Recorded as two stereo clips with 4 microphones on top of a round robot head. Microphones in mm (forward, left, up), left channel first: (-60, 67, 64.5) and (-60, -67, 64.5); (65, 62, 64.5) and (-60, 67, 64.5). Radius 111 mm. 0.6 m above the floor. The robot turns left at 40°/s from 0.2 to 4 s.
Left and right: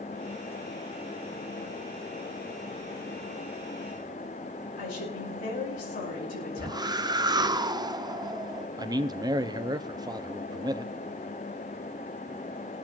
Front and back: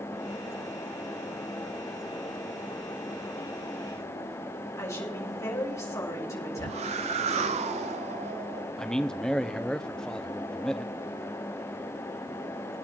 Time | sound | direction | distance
4.8 | a woman speaking | 60° left | 8 m
6.6 | a whoosh | 150° right | 0.5 m
8.8 | a man speaking | 80° right | 0.6 m